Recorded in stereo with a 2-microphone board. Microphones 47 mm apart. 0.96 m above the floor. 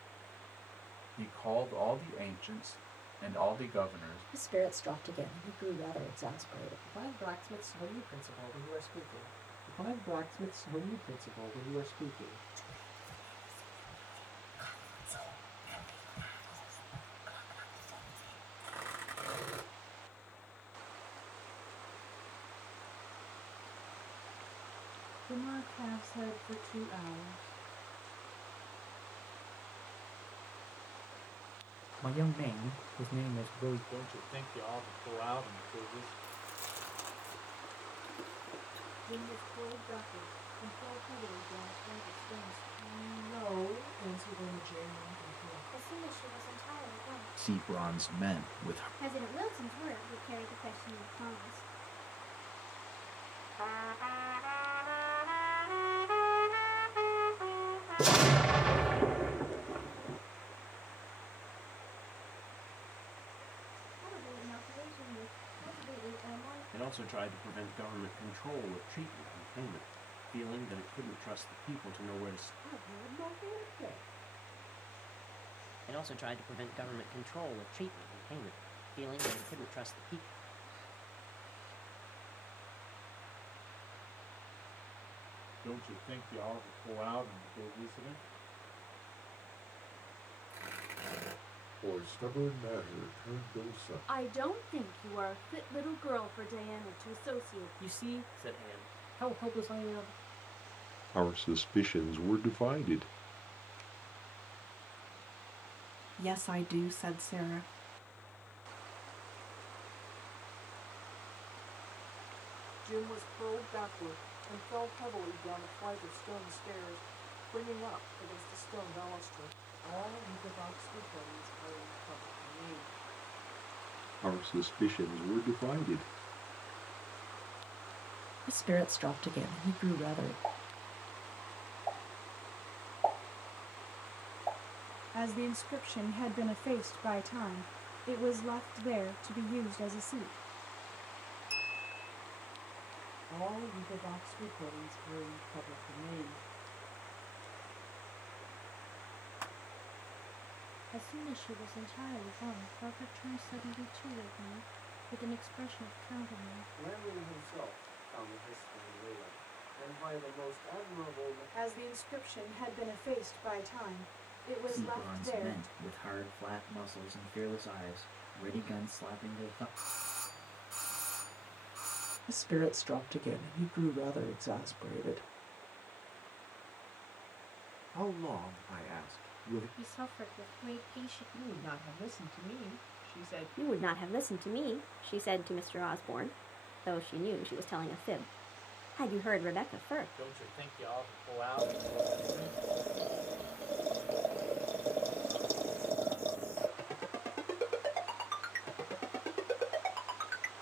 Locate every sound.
1.2 s a man speaking: 65° right (ahead or behind), 1.4 m
4.3 s a woman speaking: 75° right (ahead or behind), 1.7 m
6.8 s a man speaking: 60° right (ahead or behind), 1.8 m
9.7 s a man speaking: 55° right (ahead or behind), 1.7 m
12.6 s whispering: 65° right (ahead or behind), 1.7 m
18.6 s tearing paper: 70° right (ahead or behind), 1.7 m
25.3 s a woman speaking: 65° right (ahead or behind), 1.7 m
32.0 s a man speaking: 45° left (ahead or behind), 0.7 m
33.9 s a man speaking: 10° left (ahead or behind), 0.9 m
36.2 s chewing: 65° right (ahead or behind), 1.7 m
39.0 s a woman speaking: 70° right (ahead or behind), 1.4 m
42.8 s a woman speaking: 70° right (ahead or behind), 2.5 m
45.7 s a woman speaking: 75° right (ahead or behind), 1.9 m
47.4 s a man speaking: 25° right (ahead or behind), 0.6 m
49.0 s a woman speaking: 60° right (ahead or behind), 1.6 m
53.6 s a trumpet: 70° right (ahead or behind), 1.0 m
58.0 s an explosion: 15° right (ahead or behind), 1.0 m
64.0 s a woman speaking: 70° right (ahead or behind), 2.5 m
66.7 s a man speaking: 40° right (ahead or behind), 1.3 m
72.6 s a woman speaking: 85° right, 1.8 m
75.9 s a man speaking: 20° left (ahead or behind), 0.5 m
79.2 s a gunshot: 25° left (ahead or behind), 0.7 m
85.6 s a man speaking: 50° right (ahead or behind), 1.2 m
90.5 s tearing paper: 65° right (ahead or behind), 1.0 m
91.8 s a man speaking: 80° right, 1.8 m
94.1 s a woman speaking: 25° left (ahead or behind), 0.7 m
97.8 s a man speaking: 35° right (ahead or behind), 1.0 m
101.1 s a man speaking: 20° left (ahead or behind), 0.5 m
106.2 s a woman speaking: 45° right (ahead or behind), 0.9 m
112.8 s a woman speaking: 75° right (ahead or behind), 2.5 m
119.8 s a woman speaking: 65° right (ahead or behind), 1.4 m
124.2 s a man speaking: 35° right (ahead or behind), 1.5 m
128.5 s a woman speaking: 35° right (ahead or behind), 0.7 m
130.4 s a pop: 15° left (ahead or behind), 1.2 m
135.1 s a woman speaking: 60° right (ahead or behind), 0.7 m
141.5 s a clink: 70° right (ahead or behind), 1.8 m
143.3 s a woman speaking: 60° right (ahead or behind), 1.1 m
149.4 s crushing: 65° right (ahead or behind), 1.8 m
150.9 s a woman speaking: 25° right (ahead or behind), 0.9 m
156.8 s a man speaking: 75° right (ahead or behind), 2.5 m
161.5 s a woman speaking: 75° right (ahead or behind), 2 m
164.7 s a man speaking: 50° right (ahead or behind), 1.1 m
169.8 s a doorbell: 5° right (ahead or behind), 1.3 m
172.3 s a woman speaking: 70° right (ahead or behind), 1.1 m
177.9 s a man speaking: 50° right (ahead or behind), 1.6 m
179.8 s a woman speaking: 10° right (ahead or behind), 1.0 m
181.3 s a woman speaking: 10° left (ahead or behind), 0.7 m
183.6 s a woman speaking: 40° left (ahead or behind), 0.5 m
190.2 s a man speaking: 80° right, 2.5 m
191.6 s boiling: 45° right (ahead or behind), 0.7 m
196.8 s a ringtone: 85° right, 1.9 m